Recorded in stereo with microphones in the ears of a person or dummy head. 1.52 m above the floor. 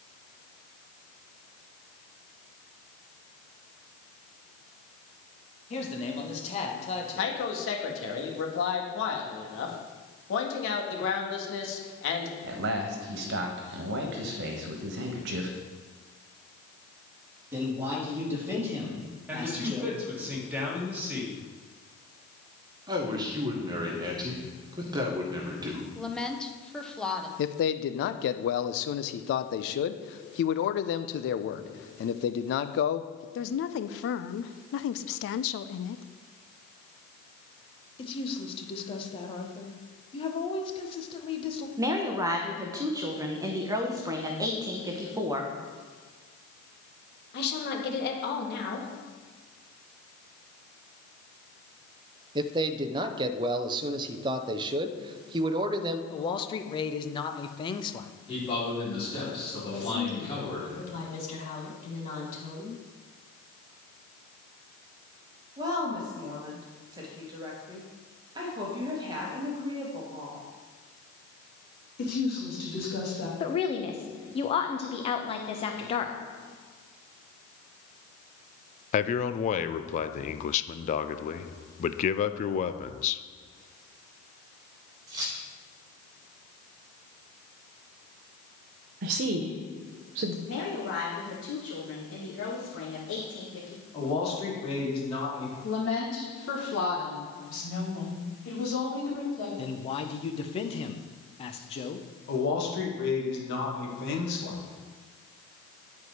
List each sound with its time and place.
5.7 s a man speaking: 40° left (ahead or behind), 2 m
7.2 s a man speaking: 75° left (ahead or behind), 1.7 m
12.4 s a man speaking: 65° right (ahead or behind), 1.4 m
17.5 s a man speaking: 15° right (ahead or behind), 3 m
19.3 s a man speaking: 10° right (ahead or behind), 2.5 m
22.9 s a man speaking: 20° right (ahead or behind), 1.6 m
25.9 s a woman speaking: centre (ahead or behind), 1.1 m
27.4 s a man speaking: 65° left (ahead or behind), 0.6 m
33.4 s a woman speaking: 70° left (ahead or behind), 0.5 m
38.0 s a woman speaking: 30° left (ahead or behind), 1.3 m
41.8 s a woman speaking: 15° right (ahead or behind), 0.8 m
47.3 s a woman speaking: 60° left (ahead or behind), 1.7 m
52.4 s a man speaking: 30° right (ahead or behind), 0.7 m
56.1 s a man speaking: 25° left (ahead or behind), 0.7 m
58.3 s a man speaking: 30° left (ahead or behind), 4 m
59.7 s a woman speaking: 45° left (ahead or behind), 3.5 m
65.6 s a woman speaking: 25° right (ahead or behind), 1.9 m
72.0 s a woman speaking: 60° left (ahead or behind), 2.5 m
73.4 s a woman speaking: 35° left (ahead or behind), 1.1 m
78.9 s a man speaking: 40° left (ahead or behind), 0.5 m
85.1 s keys jangling: 25° right (ahead or behind), 4 m
89.0 s a woman speaking: 45° right (ahead or behind), 0.6 m
90.5 s a woman speaking: 80° left, 2 m
93.9 s a man speaking: 35° left (ahead or behind), 3.5 m
95.6 s a woman speaking: 85° left, 1.8 m
97.5 s a woman speaking: 85° left, 3 m
99.6 s a man speaking: 35° left (ahead or behind), 0.7 m
102.3 s a man speaking: 65° left (ahead or behind), 2 m